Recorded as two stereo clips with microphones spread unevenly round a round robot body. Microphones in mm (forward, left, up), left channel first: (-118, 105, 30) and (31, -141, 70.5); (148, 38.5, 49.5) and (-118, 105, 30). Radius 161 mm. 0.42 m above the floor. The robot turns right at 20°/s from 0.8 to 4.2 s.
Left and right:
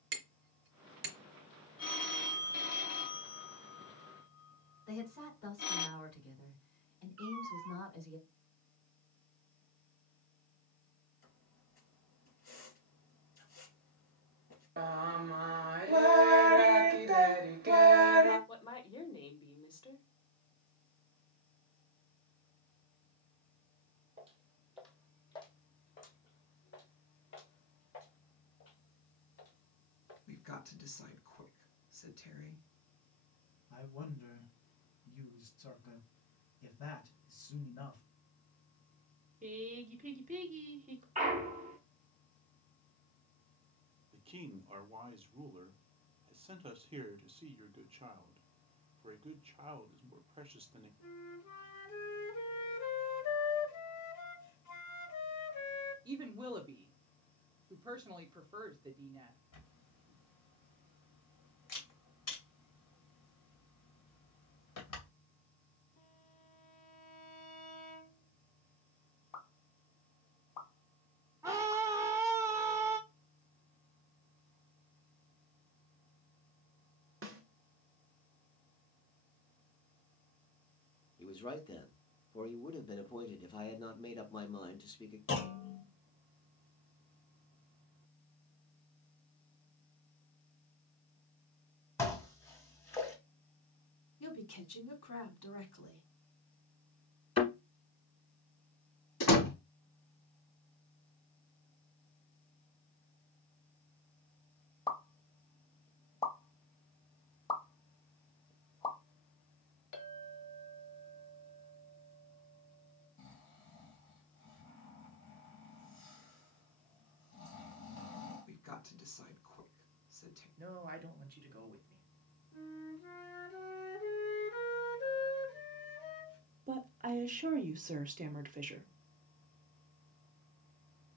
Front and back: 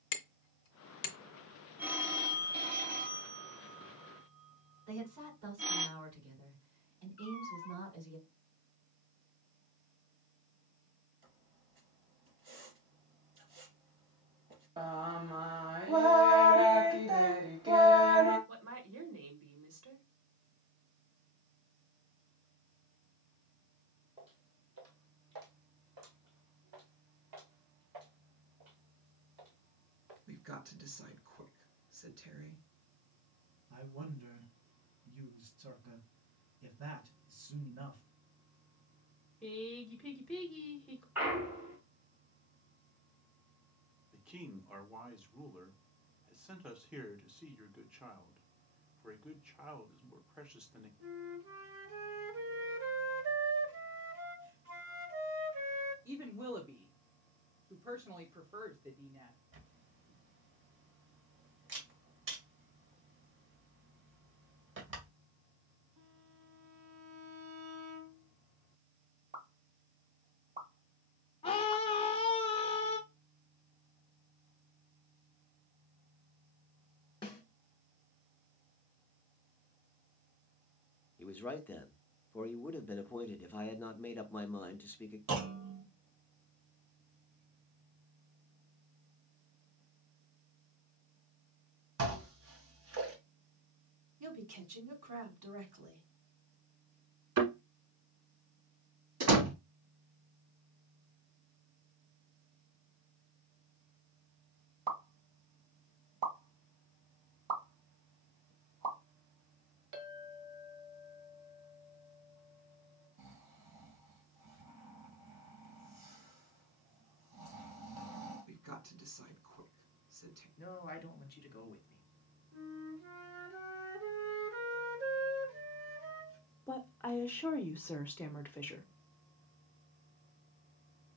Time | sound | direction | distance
0.1 | hammering | straight ahead | 0.7 m
1.8 | a phone ringing | 85° left | 1.4 m
4.9 | a woman speaking | 150° left | 3.5 m
7.2 | a cat meowing | 75° right | 0.6 m
11.2 | a squeak | 165° left | 3 m
14.8 | singing | 120° right | 0.7 m
18.5 | a woman speaking | 170° right | 1.4 m
24.2 | footsteps | 120° right | 0.8 m
30.3 | a woman speaking | 135° left | 3.5 m
33.7 | a man speaking | 135° left | 3.5 m
39.4 | a woman speaking | 105° right | 1.1 m
41.1 | a clunk | 115° right | 1.4 m
44.1 | a man speaking | 120° right | 0.9 m
51.0 | a flute | 130° left | 1.1 m
56.0 | a woman speaking | 135° right | 0.8 m
59.5 | a camera shutter | 130° left | 2 m
66.0 | a violin | 160° left | 3 m
69.3 | a pop | 105° left | 1.1 m
71.4 | a scream | 25° left | 0.7 m
77.2 | a snare drum | 85° right | 1.3 m
81.2 | a man speaking | 70° left | 0.8 m
85.3 | a clunk | 160° left | 1.3 m
92.0 | dishes clattering | 160° right | 1.7 m
94.2 | a woman speaking | 150° left | 3 m
97.4 | a thud | 165° right | 1.4 m
99.2 | a door slam | 150° left | 3 m
104.9 | a pop | 160° right | 0.9 m
109.9 | a clink | 145° left | 1.6 m
113.2 | snoring | 175° left | 2.5 m
118.5 | a woman speaking | 140° left | 3.5 m
120.6 | a man speaking | 15° right | 1.1 m
122.5 | a flute | 150° left | 1.5 m
126.7 | a woman speaking | 95° right | 0.7 m